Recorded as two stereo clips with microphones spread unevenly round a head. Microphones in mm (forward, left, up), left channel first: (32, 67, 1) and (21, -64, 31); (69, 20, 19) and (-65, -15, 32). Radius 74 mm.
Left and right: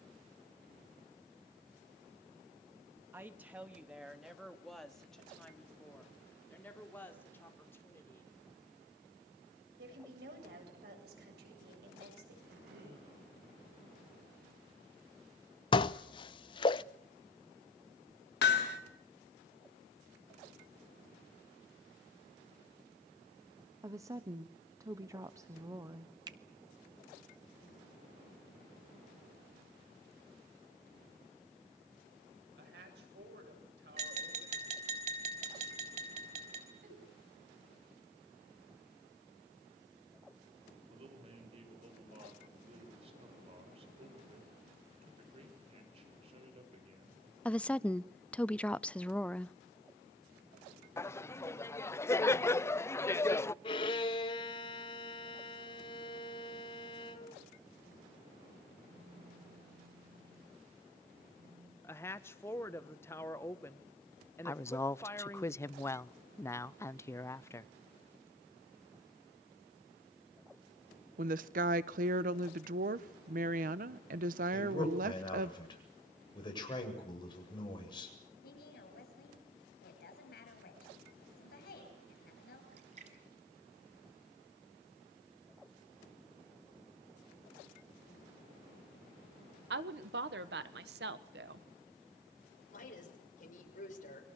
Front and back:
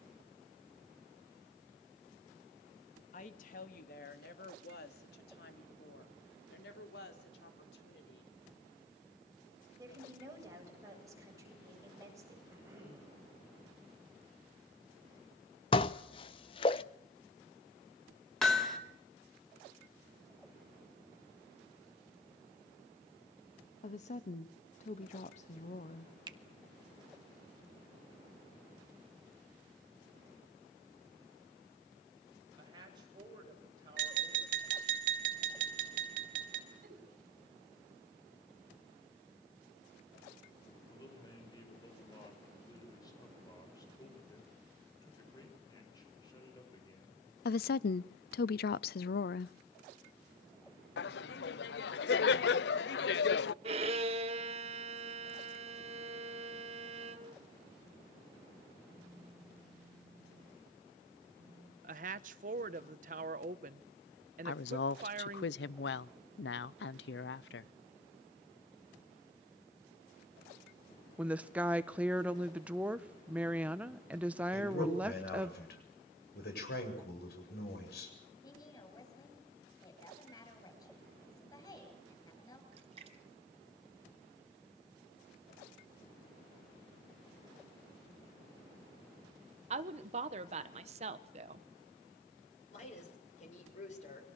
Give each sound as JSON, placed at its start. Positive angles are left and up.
{"t": 3.1, "sound": "a woman speaking", "azimuth_deg": -25, "distance_m": 1.9}
{"t": 9.8, "sound": "a woman speaking", "azimuth_deg": -95, "distance_m": 8.5}
{"t": 12.4, "sound": "a cough", "azimuth_deg": -95, "distance_m": 8.5}
{"t": 15.7, "sound": "dishes clattering", "azimuth_deg": 40, "distance_m": 0.6}
{"t": 18.4, "sound": "hammering", "azimuth_deg": 105, "distance_m": 3.0}
{"t": 23.8, "sound": "a woman speaking", "azimuth_deg": -25, "distance_m": 1.1}
{"t": 26.3, "sound": "a finger snap", "azimuth_deg": -125, "distance_m": 1.0}
{"t": 32.5, "sound": "a woman speaking", "azimuth_deg": -105, "distance_m": 8.5}
{"t": 34.0, "sound": "tapping", "azimuth_deg": -135, "distance_m": 4.0}
{"t": 36.8, "sound": "a giggle", "azimuth_deg": -130, "distance_m": 5.5}
{"t": 40.9, "sound": "a man speaking", "azimuth_deg": -50, "distance_m": 6.5}
{"t": 47.5, "sound": "a woman speaking", "azimuth_deg": 5, "distance_m": 0.5}
{"t": 51.0, "sound": "laughter", "azimuth_deg": 15, "distance_m": 0.6}
{"t": 53.6, "sound": "a violin", "azimuth_deg": 150, "distance_m": 1.4}
{"t": 58.9, "sound": "a phone buzzing", "azimuth_deg": -100, "distance_m": 8.5}
{"t": 61.8, "sound": "a woman speaking", "azimuth_deg": 165, "distance_m": 1.0}
{"t": 64.5, "sound": "a woman speaking", "azimuth_deg": 10, "distance_m": 0.7}
{"t": 71.2, "sound": "a woman speaking", "azimuth_deg": -85, "distance_m": 1.0}
{"t": 74.5, "sound": "a man speaking", "azimuth_deg": 30, "distance_m": 7.5}
{"t": 78.4, "sound": "a woman speaking", "azimuth_deg": 80, "distance_m": 10.0}
{"t": 82.7, "sound": "a splash", "azimuth_deg": -125, "distance_m": 3.0}
{"t": 89.7, "sound": "a woman speaking", "azimuth_deg": -120, "distance_m": 1.5}
{"t": 92.7, "sound": "a woman speaking", "azimuth_deg": 55, "distance_m": 6.0}